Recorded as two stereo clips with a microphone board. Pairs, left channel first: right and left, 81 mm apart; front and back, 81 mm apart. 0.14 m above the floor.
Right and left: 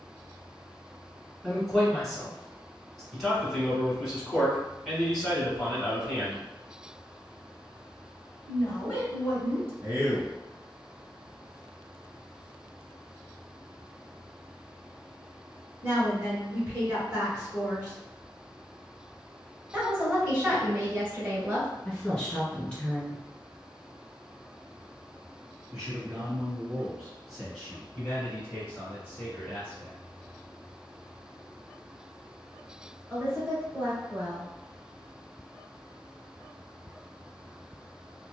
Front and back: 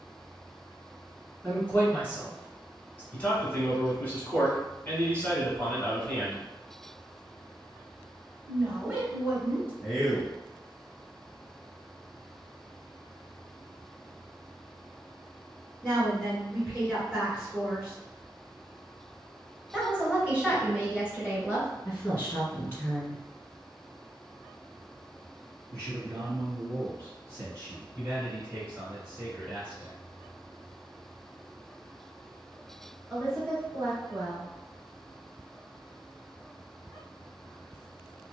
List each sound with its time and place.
1.4 s a man speaking: 10° right, 1.3 m
3.1 s a man speaking: 5° right, 1.2 m
8.5 s a woman speaking: 130° right, 1.4 m
9.8 s a man speaking: 90° left, 1.9 m
15.8 s a woman speaking: 110° left, 1.3 m
19.7 s a woman speaking: 135° left, 1.7 m
21.9 s a woman speaking: 25° right, 1.3 m
25.7 s a man speaking: 175° left, 2.0 m
27.9 s a man speaking: 125° right, 1.6 m
33.1 s a woman speaking: 100° right, 1.6 m